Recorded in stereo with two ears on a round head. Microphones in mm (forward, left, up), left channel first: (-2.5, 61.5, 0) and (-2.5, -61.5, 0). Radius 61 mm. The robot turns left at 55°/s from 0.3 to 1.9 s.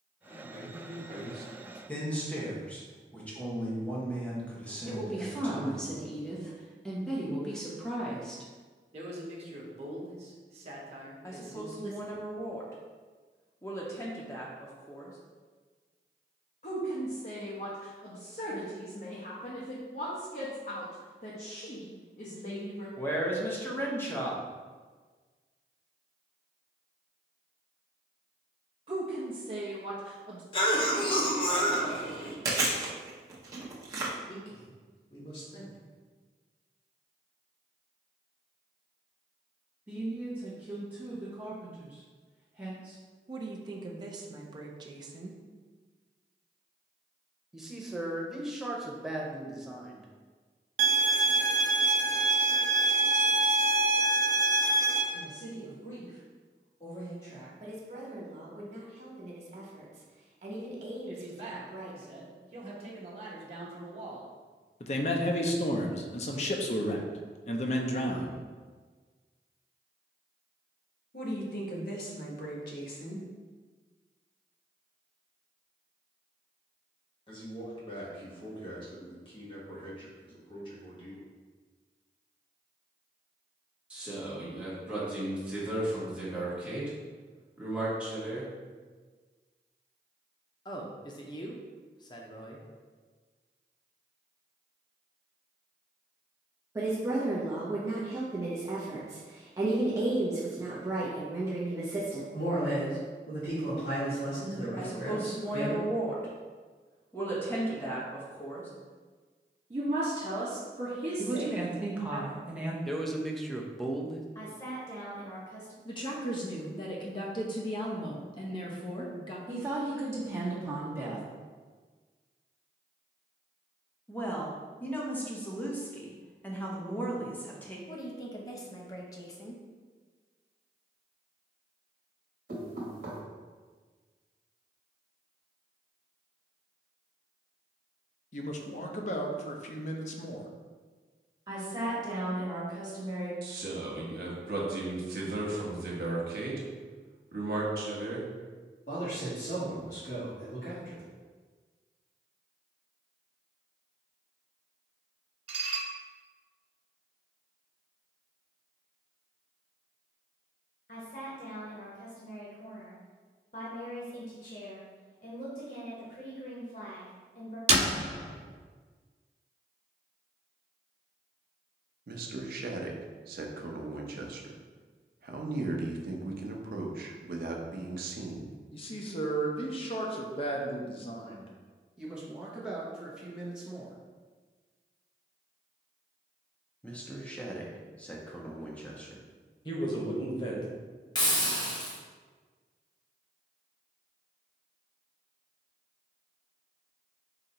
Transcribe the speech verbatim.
Thin stairs, which only one man could It will ascend be at a fun, time. said Edith, and Betty will be surprised. There was a mixture of boldness, satire, I and suppose you want a simplicity. reward. We'll attend to that, of course. Who can say what absurdities may happen if it once gets out that she is Lady Ram- Where is Mister Renshaw? Who can say what absurdities... Thinking. We must think. The Indians had killed two of the carpenters. Hence, what do you think of this, my brave Jason? You see, sir, these sharks are badly designed. In the city of grief, overhead track. But his brother-in-law would not help him in his efforts, and even aid If he's back, right. he said, he'll have taken the ladders down from the wall. But they met heavy storms, and some ships were wrecked, and the men drowned. What do you think of this, my brave Jason? As he walked back, he forecasted with keen apprehension his approaching ordeal. So, you have brought him thither from the barricade? Remarked Javert. Oh, is it you? Said Roy. But his brother-in-law would not help him in his efforts, and even Ames was not bright in rendering him assistance. Morlaix, will the people apply this lesson to the rest of us? I suppose you want a reward. We'll attend to that, of course. You must tell us for his sake. It was Anthony Pyle and Anthony. There was a mixture of boldness. I sat down in our custom. The trackers knew that it conducted to the Alamo, and therefore got. He thought he could depend upon Beth. Well, you know Mister Zalewski and how the Morleys have taken. What do you think of this, my brave Jason? You must walk about for a few minutes more. I sat down in our customary... So, you have brought him thither from the barricade? Remarked Javert. Father said someone must go and look after them. I sat down in our customary corner, by Mary's empty chair, and looked again at the pretty green flag, and burned. Mister Shattuck, said Colonel Winchester, how near do you think we can approach without being seen? You see, sir, these sharks are badly designed. You must walk about for a few minutes more. Mister Shattuck, said Colonel Winchester. Here was a wooden bed.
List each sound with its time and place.
0.3 s a man speaking: 35° right, 1.0 m; by 1.5 s 105° right, 1.0 m
1.9 s a man speaking: 10° left (ahead or behind), 1.1 m
4.8 s a woman speaking: 5° left (ahead or behind), 1.2 m
8.9 s a man speaking: 50° right (ahead or behind), 1.0 m
11.2 s a woman speaking: 20° left (ahead or behind), 0.6 m
16.6 s a woman speaking: 55° left (ahead or behind), 0.8 m
23.0 s a man speaking: 15° left (ahead or behind), 0.8 m
28.9 s a woman speaking: 40° right (ahead or behind), 0.8 m
30.5 s a cough: 35° left (ahead or behind), 0.9 m
32.5 s chewing: 25° right (ahead or behind), 0.9 m
34.3 s a man speaking: 40° left (ahead or behind), 1.1 m
39.9 s a woman speaking: 15° right (ahead or behind), 1.1 m
43.3 s a woman speaking: 30° right (ahead or behind), 0.6 m
47.5 s a man speaking: 5° right (ahead or behind), 0.7 m
50.8 s a violin: 55° right (ahead or behind), 0.5 m
55.1 s a woman speaking: 50° left (ahead or behind), 1.9 m
57.6 s a woman speaking: 50° right (ahead or behind), 1.1 m
61.1 s a man speaking: 45° right (ahead or behind), 1.3 m
64.8 s a man speaking: 50° left (ahead or behind), 0.5 m
71.1 s a woman speaking: 70° left (ahead or behind), 1.0 m
77.3 s a man speaking: 40° left (ahead or behind), 1.5 m
83.9 s a man speaking: 10° right (ahead or behind), 1.5 m
90.7 s a man speaking: 30° left (ahead or behind), 0.5 m
96.8 s a woman speaking: 20° right (ahead or behind), 0.7 m
102.3 s a man speaking: 75° left (ahead or behind), 1.5 m
104.8 s a woman speaking: 15° left (ahead or behind), 1.4 m
109.7 s a woman speaking: 40° right (ahead or behind), 1.7 m
111.2 s a woman speaking: 10° right (ahead or behind), 0.8 m
112.8 s a man speaking: centre (ahead or behind), 0.5 m
114.3 s a woman speaking: 25° left (ahead or behind), 0.8 m
115.8 s a woman speaking: 35° left (ahead or behind), 0.7 m
119.5 s a woman speaking: 20° right (ahead or behind), 1.5 m
124.1 s a woman speaking: 10° left (ahead or behind), 0.8 m
127.9 s a woman speaking: 25° left (ahead or behind), 0.7 m
132.5 s knocking: 65° right (ahead or behind), 1.2 m
138.3 s a man speaking: 55° left (ahead or behind), 0.6 m
141.5 s a woman speaking: 30° right (ahead or behind), 1.6 m
143.4 s a man speaking: 75° right (ahead or behind), 1.2 m
148.9 s a man speaking: 60° left (ahead or behind), 1.5 m
155.5 s dishes clattering: 40° right (ahead or behind), 0.8 m
160.9 s a woman speaking: 60° left (ahead or behind), 0.9 m
167.7 s a door slam: 50° right (ahead or behind), 1.0 m
172.1 s a man speaking: 70° right (ahead or behind), 0.7 m
178.7 s a man speaking: 40° left (ahead or behind), 0.7 m
182.0 s a man speaking: 5° right (ahead or behind), 1.2 m
186.8 s a man speaking: 10° left (ahead or behind), 0.7 m
189.7 s a man speaking: 35° left (ahead or behind), 0.9 m
191.2 s a hiss: 30° left (ahead or behind), 1.0 m